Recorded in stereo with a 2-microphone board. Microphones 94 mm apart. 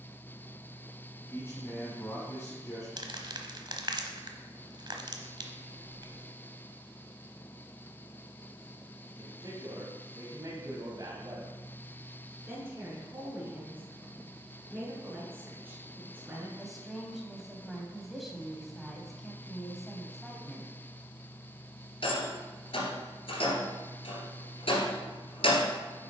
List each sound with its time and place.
1.3 s a man speaking: 25° left (ahead or behind), 2 m
3.0 s crumpling: 55° right (ahead or behind), 1.0 m
9.2 s a man speaking: 45° right (ahead or behind), 1.5 m
12.4 s a woman speaking: 20° right (ahead or behind), 5 m
16.6 s a woman speaking: centre (ahead or behind), 1.9 m
22.0 s a rattle: 75° left (ahead or behind), 1.9 m